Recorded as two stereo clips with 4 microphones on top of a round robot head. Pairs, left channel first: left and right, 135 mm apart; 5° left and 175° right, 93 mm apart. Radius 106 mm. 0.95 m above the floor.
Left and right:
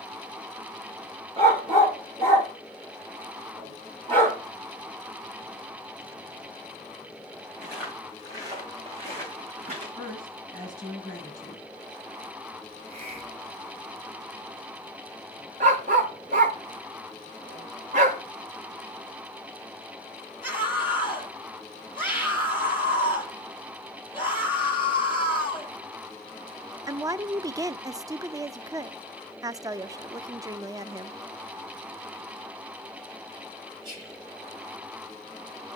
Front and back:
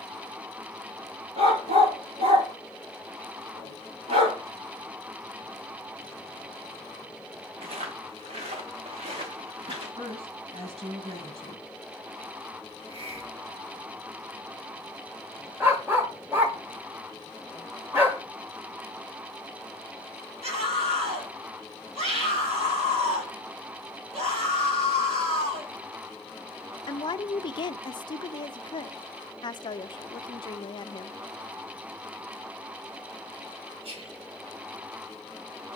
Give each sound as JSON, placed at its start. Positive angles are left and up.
{"t": 1.4, "sound": "a dog barking", "azimuth_deg": -145, "distance_m": 5.5}
{"t": 7.6, "sound": "footsteps", "azimuth_deg": 180, "distance_m": 3.0}
{"t": 10.0, "sound": "a woman speaking", "azimuth_deg": -160, "distance_m": 7.0}
{"t": 12.6, "sound": "a hiss", "azimuth_deg": -145, "distance_m": 6.5}
{"t": 15.6, "sound": "a dog barking", "azimuth_deg": -95, "distance_m": 0.8}
{"t": 20.4, "sound": "a scream", "azimuth_deg": -165, "distance_m": 5.5}
{"t": 26.9, "sound": "a woman speaking", "azimuth_deg": -25, "distance_m": 0.6}
{"t": 33.8, "sound": "whispering", "azimuth_deg": -150, "distance_m": 5.0}